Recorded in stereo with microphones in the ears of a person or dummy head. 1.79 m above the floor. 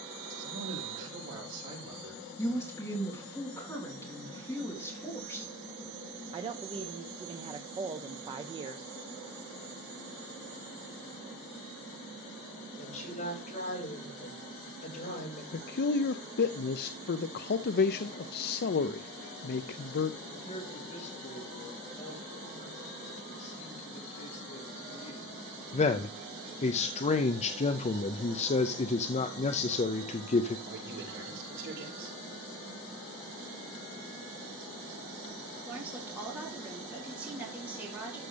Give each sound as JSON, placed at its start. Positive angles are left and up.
{"t": 0.3, "sound": "a man speaking", "side_deg": -70, "distance_m": 3.0}
{"t": 2.4, "sound": "a woman speaking", "side_deg": 10, "distance_m": 3.5}
{"t": 6.3, "sound": "a woman speaking", "side_deg": -30, "distance_m": 0.9}
{"t": 12.8, "sound": "a woman speaking", "side_deg": 35, "distance_m": 7.5}
{"t": 15.5, "sound": "a man speaking", "side_deg": 45, "distance_m": 0.5}
{"t": 20.3, "sound": "a man speaking", "side_deg": 35, "distance_m": 3.0}
{"t": 25.7, "sound": "a man speaking", "side_deg": 30, "distance_m": 0.5}
{"t": 30.7, "sound": "a man speaking", "side_deg": -60, "distance_m": 6.0}
{"t": 35.7, "sound": "a woman speaking", "side_deg": -15, "distance_m": 4.0}